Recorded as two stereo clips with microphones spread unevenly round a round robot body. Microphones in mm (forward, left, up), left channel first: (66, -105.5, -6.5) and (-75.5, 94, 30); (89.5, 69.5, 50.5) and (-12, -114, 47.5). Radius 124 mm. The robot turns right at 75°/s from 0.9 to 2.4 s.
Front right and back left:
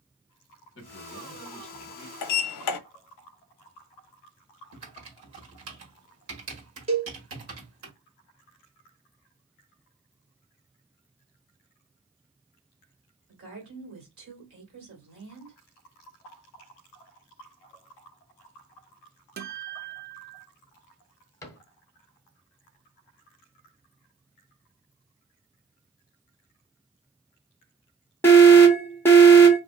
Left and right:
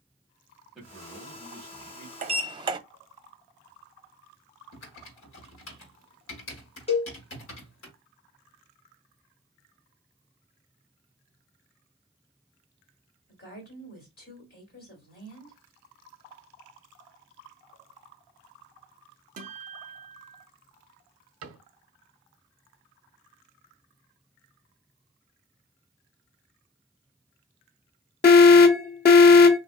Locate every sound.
0.8 s a man speaking: 30° right, 1.8 m; by 2.1 s 60° left, 1.8 m
2.2 s a sliding door: 65° right, 0.6 m; by 2.8 s 50° right, 0.6 m
4.7 s typing on a keyboard: 90° left, 1.5 m
6.9 s a cowbell: 70° left, 0.9 m
13.3 s a woman speaking: 95° left, 2 m
19.4 s a guitar: straight behind, 0.5 m
21.4 s a cupboard door: 130° right, 1.0 m
28.2 s an alarm: 20° left, 0.8 m